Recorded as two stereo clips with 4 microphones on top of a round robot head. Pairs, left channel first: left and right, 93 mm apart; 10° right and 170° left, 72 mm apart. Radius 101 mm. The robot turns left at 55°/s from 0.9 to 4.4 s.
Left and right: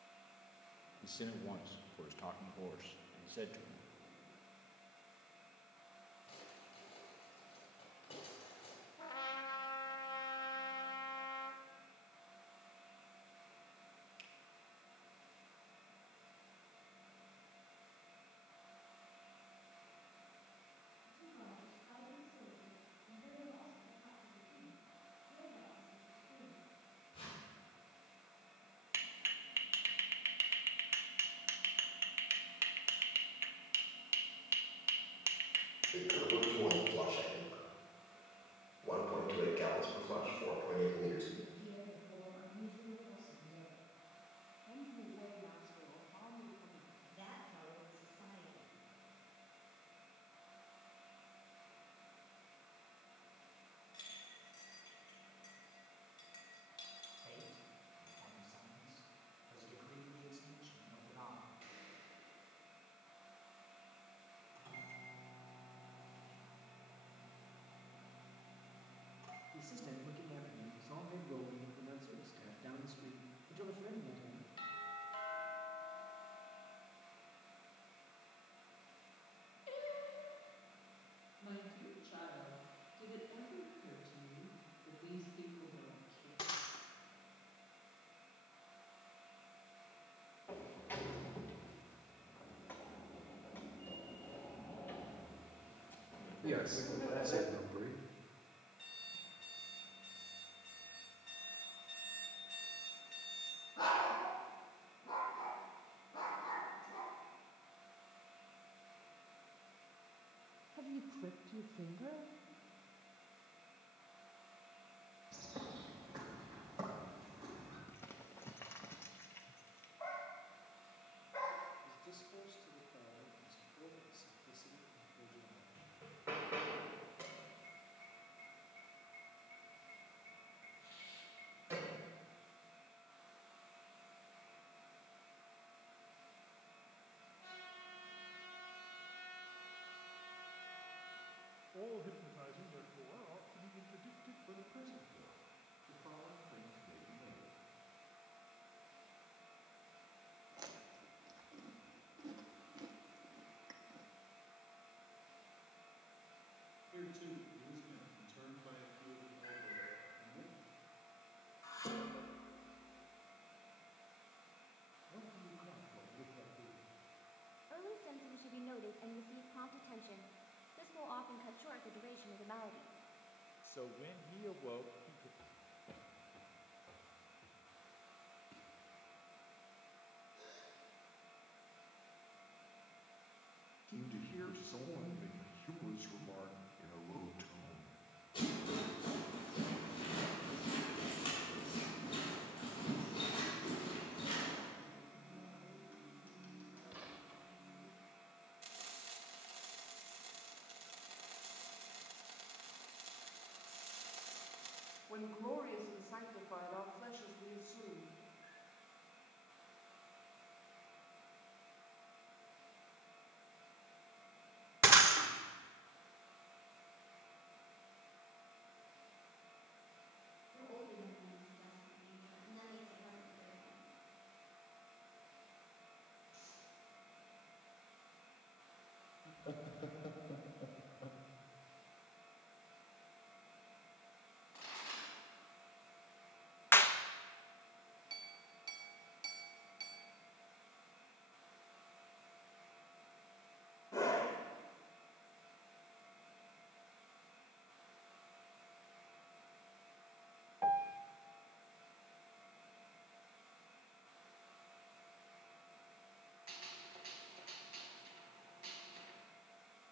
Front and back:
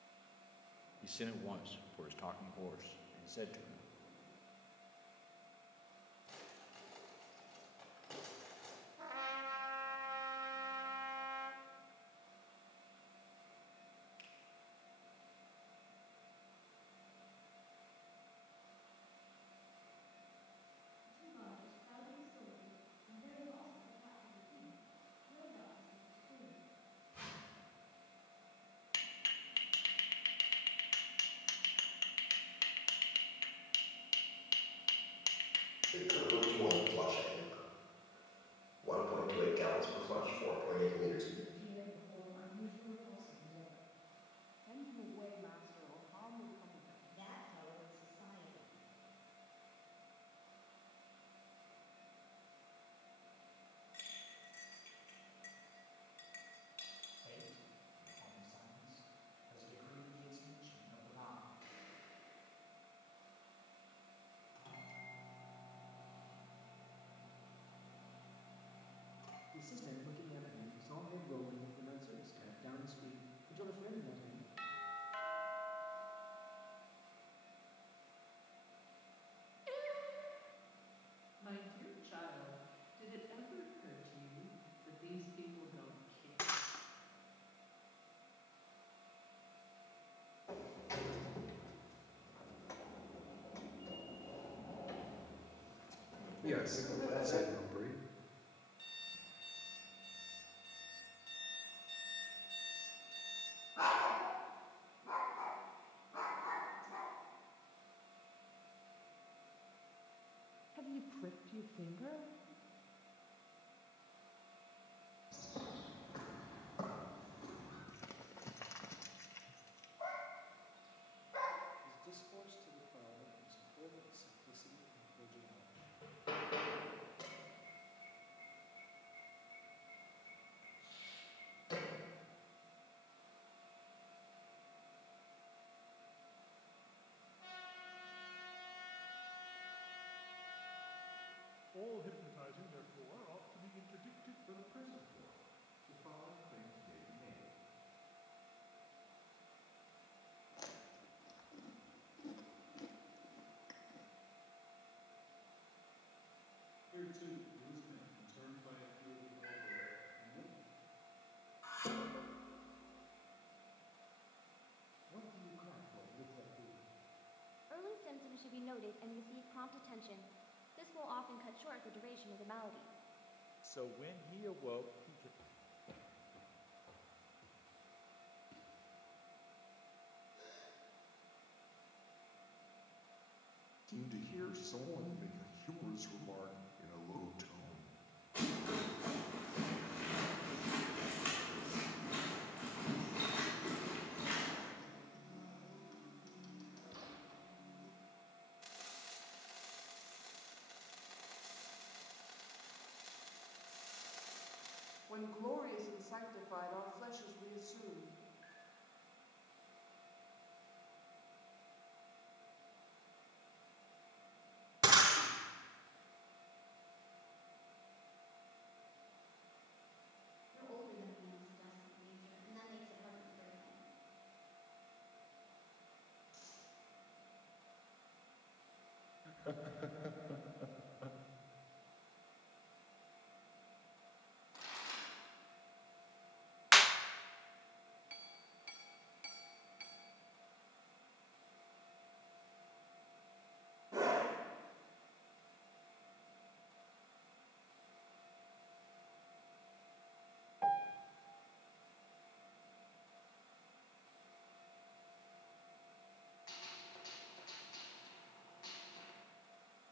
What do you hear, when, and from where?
1.0 s a man speaking: 100° left, 0.9 m; by 3.9 s 55° right, 0.9 m
6.3 s a drawer: 70° left, 2.5 m
9.0 s a trumpet: 130° left, 0.8 m
14.2 s a finger snap: 75° right, 1.3 m
21.1 s a woman speaking: 25° left, 6 m
27.1 s a whoosh: 60° left, 4.5 m
28.9 s a clap: 30° right, 0.6 m
35.9 s a toilet flushing: 20° left, 3 m
41.3 s a woman speaking: 45° left, 5.5 m
44.7 s a woman speaking: 45° left, 1.6 m
47.1 s a woman speaking: 10° right, 4 m
53.9 s a clink: 45° left, 1.8 m
57.2 s a man speaking: 40° right, 5 m
61.6 s an explosion: 65° right, 2.5 m
64.5 s a microwave: 25° right, 1.8 m
69.5 s a man speaking: 40° right, 1.8 m
74.6 s a doorbell: 80° left, 2.5 m
79.7 s singing: 80° left, 0.8 m
81.4 s a woman speaking: 55° left, 3 m
86.4 s breaking glass: 45° left, 0.6 m
90.5 s a sliding door: 25° left, 1.2 m
96.4 s a man speaking: 95° right, 1.9 m
98.8 s an alarm clock: 5° left, 3 m
103.8 s a dog barking: 40° left, 2.5 m
110.8 s a woman speaking: 75° right, 0.7 m
115.3 s a bird: 40° right, 2.5 m
117.9 s crumpling: 30° left, 0.9 m
120.0 s a dog barking: 20° left, 2 m
121.8 s a man speaking: 60° left, 1.8 m
125.8 s hammering: 25° right, 1.4 m
127.2 s an alarm: 30° right, 3 m
130.8 s a hiss: 25° left, 3 m
137.4 s a trumpet: 15° left, 4.5 m
141.7 s a man speaking: 40° right, 1.1 m
144.5 s a man speaking: 135° right, 1.9 m
150.5 s chewing: 45° right, 0.7 m
156.9 s a man speaking: 50° right, 3 m
159.4 s a cat meowing: 40° left, 2.5 m
161.6 s dishes clattering: 35° left, 0.8 m
165.1 s a man speaking: 15° left, 1.4 m
167.7 s a woman speaking: 40° left, 1.0 m
173.6 s a man speaking: 30° left, 0.7 m
175.4 s footsteps: 10° left, 0.9 m; by 178.8 s 25° right, 2.5 m
180.3 s a gasp: 40° right, 4 m
183.9 s a man speaking: 20° left, 1.1 m
188.3 s a rattle: 55° left, 4.5 m
194.8 s a guitar: 20° right, 1.5 m
196.9 s a gunshot: 160° right, 1.0 m
198.6 s frying: 95° right, 1.2 m
205.1 s a woman speaking: 20° left, 1.5 m
208.4 s tapping: 50° left, 4 m
214.8 s breaking glass: 150° right, 0.9 m
220.5 s a woman speaking: 25° left, 4 m
226.3 s a dropped coin: 25° left, 3 m
229.2 s laughter: 65° left, 1.0 m
234.5 s a pop: 20° left, 5.5 m
236.7 s a clap: 80° left, 0.7 m
238.1 s a clink: 125° right, 0.7 m
243.9 s a scream: 135° left, 0.9 m
250.6 s a piano: 135° right, 0.7 m
256.5 s a gunshot: 55° right, 1.2 m